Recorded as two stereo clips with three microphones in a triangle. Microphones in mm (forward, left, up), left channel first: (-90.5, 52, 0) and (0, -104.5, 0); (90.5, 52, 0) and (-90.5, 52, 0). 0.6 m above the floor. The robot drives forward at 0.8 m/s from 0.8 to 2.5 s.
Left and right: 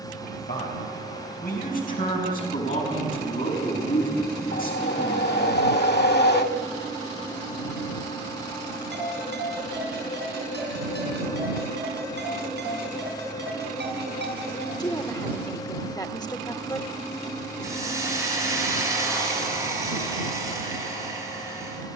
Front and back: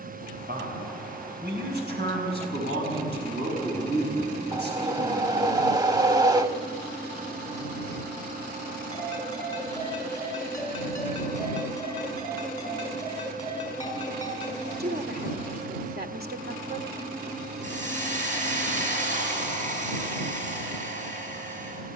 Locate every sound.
0.1 s a man speaking: 155° left, 4 m; by 5.5 s 160° left, 5.5 m
4.5 s a whoosh: 110° left, 0.7 m
8.9 s a ringtone: 70° right, 5 m
14.7 s a woman speaking: 175° right, 1.8 m
17.6 s a hiss: 135° right, 6 m